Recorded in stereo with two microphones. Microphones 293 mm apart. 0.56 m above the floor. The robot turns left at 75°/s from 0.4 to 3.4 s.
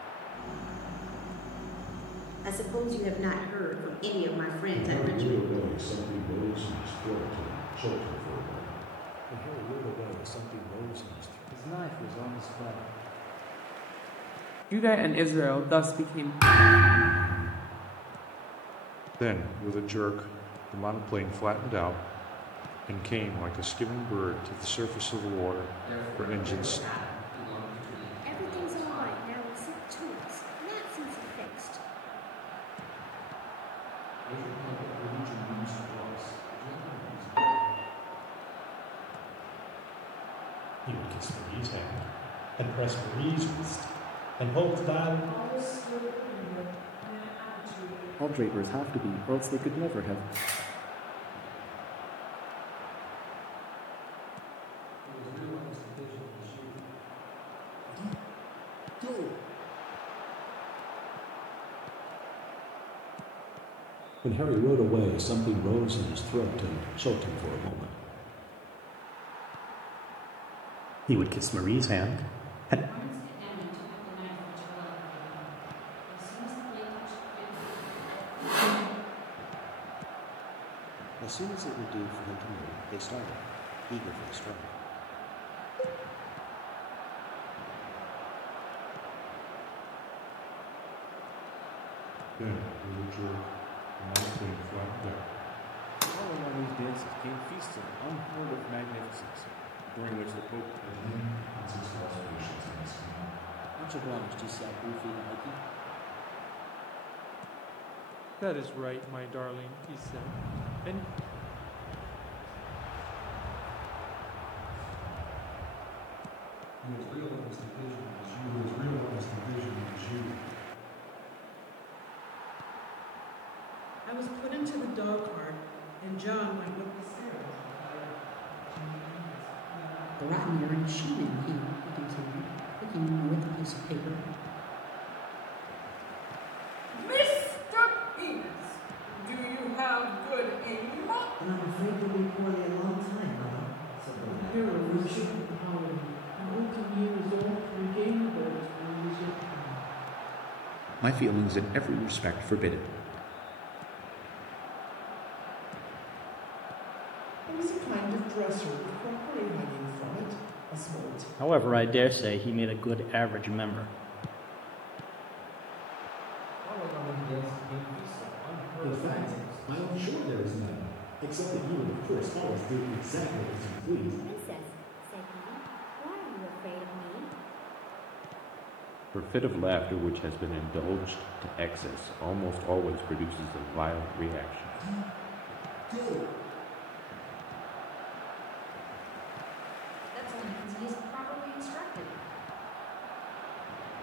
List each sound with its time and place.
2.4 s a woman speaking: 170° right, 1.7 m; by 5.6 s 120° left, 1.7 m
4.7 s a man speaking: 40° right (ahead or behind), 2.5 m
9.3 s a man speaking: 30° left (ahead or behind), 1.6 m
11.5 s a man speaking: 10° left (ahead or behind), 1.2 m
14.7 s a woman speaking: 5° left (ahead or behind), 0.9 m
16.4 s a thud: 90° left, 2.5 m
19.2 s a man speaking: 5° left (ahead or behind), 0.9 m
25.9 s a man speaking: 70° left (ahead or behind), 6 m
28.2 s a woman speaking: 35° right (ahead or behind), 1.5 m
34.3 s a man speaking: 35° right (ahead or behind), 5 m
37.4 s a piano: 65° left (ahead or behind), 2.0 m
40.9 s a man speaking: 20° left (ahead or behind), 2 m
45.3 s a woman speaking: 60° left (ahead or behind), 6 m
48.2 s a man speaking: 5° right (ahead or behind), 0.8 m
50.3 s a camera shutter: 60° right (ahead or behind), 4 m
55.1 s a man speaking: 60° right (ahead or behind), 5.5 m
57.9 s a man speaking: 15° right (ahead or behind), 1.3 m
64.2 s a man speaking: 20° right (ahead or behind), 1.2 m
71.1 s a man speaking: 10° right (ahead or behind), 0.6 m
72.9 s a woman speaking: 70° left (ahead or behind), 6 m
77.5 s sawing: 55° right (ahead or behind), 1.6 m
81.2 s a man speaking: 20° left (ahead or behind), 1.1 m
85.8 s a cowbell: 35° left (ahead or behind), 1.4 m
92.4 s a man speaking: 35° right (ahead or behind), 1.5 m
94.2 s a drawer: 80° left, 1.0 m
96.1 s a man speaking: 30° left (ahead or behind), 0.9 m
100.8 s a man speaking: 30° left (ahead or behind), 5.5 m
103.8 s a man speaking: 20° right (ahead or behind), 1.1 m
108.4 s a woman speaking: centre (ahead or behind), 0.7 m
110.0 s footsteps: 70° left (ahead or behind), 5 m; by 115.8 s 30° left (ahead or behind), 2.5 m
116.8 s a man speaking: 70° left (ahead or behind), 3 m
118.5 s a man speaking: 65° left (ahead or behind), 3 m
124.1 s a woman speaking: 45° left (ahead or behind), 2 m
126.9 s a woman speaking: 65° left (ahead or behind), 3.5 m
130.2 s a woman speaking: 35° right (ahead or behind), 2.0 m
136.9 s a shout: 10° left (ahead or behind), 2 m
141.4 s a man speaking: 55° left (ahead or behind), 2.0 m
144.3 s a woman speaking: 55° right (ahead or behind), 1.8 m
151.0 s a man speaking: 40° right (ahead or behind), 0.9 m
157.5 s a woman speaking: 25° right (ahead or behind), 2.5 m
161.4 s a man speaking: 5° left (ahead or behind), 0.7 m
166.7 s a man speaking: 5° right (ahead or behind), 2 m
168.8 s a man speaking: 55° right (ahead or behind), 1.9 m
174.2 s a woman speaking: 5° right (ahead or behind), 1.8 m
179.1 s a man speaking: 5° right (ahead or behind), 0.6 m
184.7 s a man speaking: 35° right (ahead or behind), 4.5 m
190.1 s a woman speaking: centre (ahead or behind), 3 m